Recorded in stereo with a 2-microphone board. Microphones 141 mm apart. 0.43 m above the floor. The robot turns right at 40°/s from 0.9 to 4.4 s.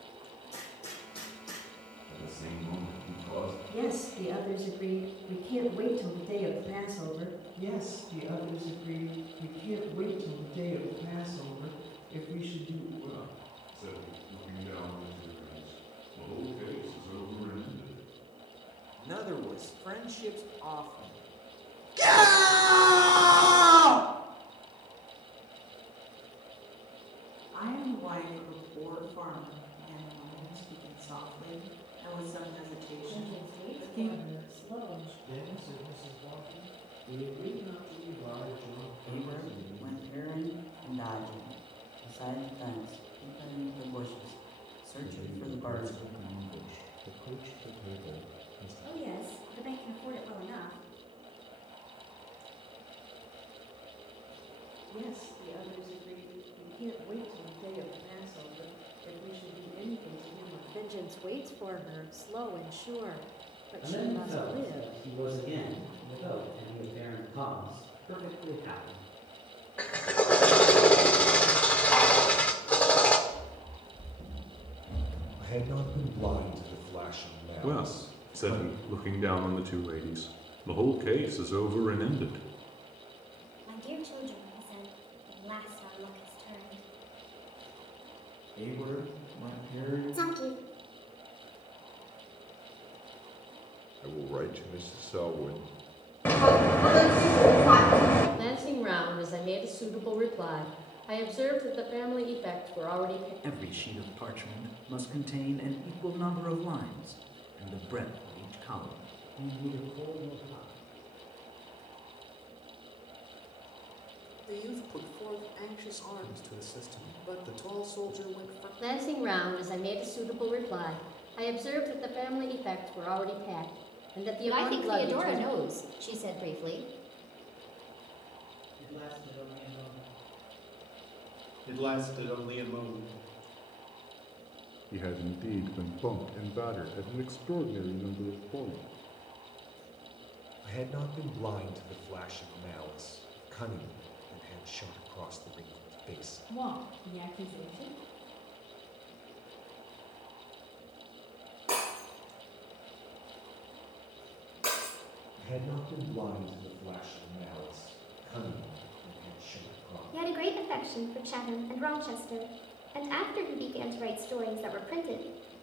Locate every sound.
0.5 s a gunshot: 50° left (ahead or behind), 4 m; by 1.7 s 20° left (ahead or behind), 4 m
2.1 s a man speaking: straight behind, 5.5 m; by 3.6 s 120° right, 5.5 m
3.7 s a woman speaking: 5° right (ahead or behind), 2.5 m; by 7.4 s 35° right (ahead or behind), 2.5 m
7.6 s a woman speaking: 60° right (ahead or behind), 3 m
13.0 s a man speaking: 70° right (ahead or behind), 4.5 m
19.0 s a man speaking: 20° right (ahead or behind), 1.2 m
22.0 s a scream: 30° right (ahead or behind), 1.0 m
27.5 s a woman speaking: 45° right (ahead or behind), 4 m
33.1 s a woman speaking: 40° right (ahead or behind), 4.5 m
35.2 s a man speaking: 60° right (ahead or behind), 4.5 m
39.0 s a man speaking: 30° left (ahead or behind), 2 m
45.0 s a man speaking: 50° right (ahead or behind), 1.2 m
48.8 s a woman speaking: 75° right (ahead or behind), 4.5 m
54.9 s a woman speaking: 30° right (ahead or behind), 1.5 m
60.7 s a woman speaking: 25° right (ahead or behind), 0.8 m
63.8 s a man speaking: 80° right, 4.5 m
69.8 s a drill: 10° left (ahead or behind), 0.8 m
73.3 s running footsteps: 70° right (ahead or behind), 3.5 m; by 76.4 s 85° right, 6 m
75.4 s a man speaking: 40° right (ahead or behind), 2 m
77.6 s a man speaking: 20° right (ahead or behind), 0.9 m
83.7 s a woman speaking: 45° right (ahead or behind), 1.6 m
88.6 s a man speaking: 50° right (ahead or behind), 2 m
90.1 s a woman speaking: 30° left (ahead or behind), 1.1 m
94.0 s a man speaking: 10° right (ahead or behind), 0.9 m
96.2 s a bird: 15° left (ahead or behind), 0.9 m
98.4 s a woman speaking: 5° right (ahead or behind), 1.3 m
103.4 s a man speaking: 15° right (ahead or behind), 1.1 m
109.4 s a man speaking: 35° right (ahead or behind), 1.8 m
114.5 s a man speaking: 30° left (ahead or behind), 1.2 m
118.8 s a woman speaking: 5° right (ahead or behind), 1.1 m
124.5 s a woman speaking: 45° right (ahead or behind), 1.2 m
128.8 s a man speaking: 75° right (ahead or behind), 3.5 m
131.7 s a man speaking: 40° right (ahead or behind), 1.8 m
134.9 s a man speaking: 20° left (ahead or behind), 0.8 m
140.6 s a man speaking: 5° left (ahead or behind), 1.2 m
146.5 s a woman speaking: 30° left (ahead or behind), 1.3 m
151.7 s breaking glass: 45° right (ahead or behind), 5.5 m
155.4 s a man speaking: 65° right (ahead or behind), 2.5 m
160.1 s a woman speaking: 15° right (ahead or behind), 1.5 m